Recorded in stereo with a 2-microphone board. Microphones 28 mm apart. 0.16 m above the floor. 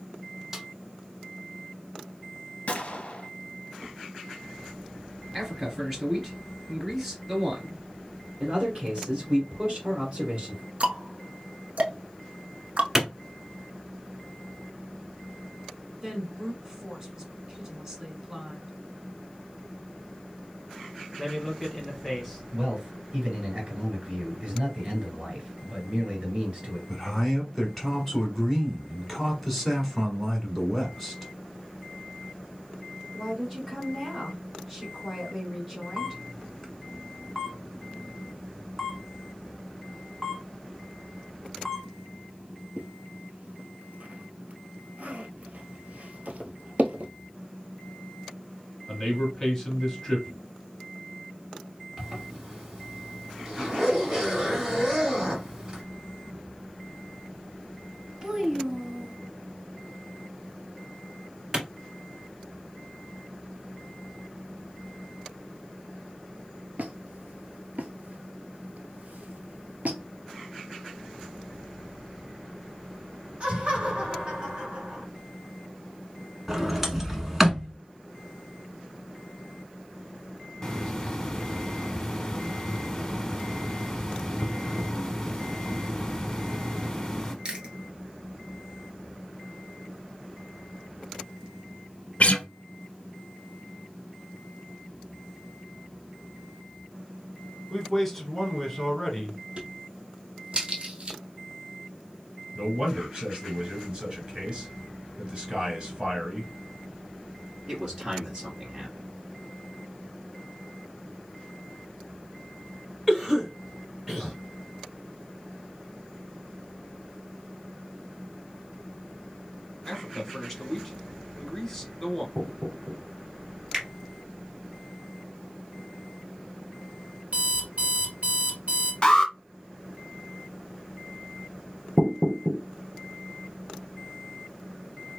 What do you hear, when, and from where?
0.5 s a snare drum: 15° right (ahead or behind), 0.5 m
2.7 s a gunshot: 45° left (ahead or behind), 0.8 m
5.3 s a man speaking: 10° right (ahead or behind), 1.8 m
8.4 s a man speaking: 25° right (ahead or behind), 2 m
10.8 s ticking: 50° right (ahead or behind), 0.7 m
12.9 s a clap: 25° right (ahead or behind), 1.4 m
16.0 s a woman speaking: 20° right (ahead or behind), 1.5 m
21.2 s a man speaking: centre (ahead or behind), 1.4 m
22.5 s a man speaking: 35° right (ahead or behind), 2 m
26.9 s a man speaking: centre (ahead or behind), 1.3 m
33.1 s a woman speaking: 10° right (ahead or behind), 1.6 m
36.0 s a camera shutter: 5° left (ahead or behind), 1.3 m
42.8 s a zipper: 60° right (ahead or behind), 0.9 m
48.9 s a man speaking: 15° left (ahead or behind), 1.4 m
52.0 s a zipper: 20° right (ahead or behind), 1.5 m
58.2 s a child speaking: 30° right (ahead or behind), 1.0 m
61.5 s a clap: 25° right (ahead or behind), 1.3 m
66.8 s a squeak: 70° right (ahead or behind), 0.9 m
73.4 s laughter: 40° right (ahead or behind), 1.6 m
76.5 s a sliding door: 10° right (ahead or behind), 0.7 m
80.6 s a hiss: 15° left (ahead or behind), 0.8 m
87.5 s chewing: 30° right (ahead or behind), 1.0 m
92.2 s a guitar: 50° left (ahead or behind), 0.6 m
97.7 s a man speaking: 5° left (ahead or behind), 1.8 m
99.6 s a crack: 35° right (ahead or behind), 1.4 m
102.5 s a man speaking: 30° right (ahead or behind), 2.5 m
107.7 s a man speaking: 25° right (ahead or behind), 1.5 m
113.1 s a cough: 5° right (ahead or behind), 1.2 m
119.8 s a man speaking: 10° left (ahead or behind), 1.0 m
122.3 s knocking: 5° right (ahead or behind), 1.7 m
123.7 s a finger snap: 20° right (ahead or behind), 1.6 m
127.3 s an alarm clock: 50° right (ahead or behind), 1.1 m
129.0 s an alarm: 25° left (ahead or behind), 0.8 m
132.0 s knocking: 15° left (ahead or behind), 1.4 m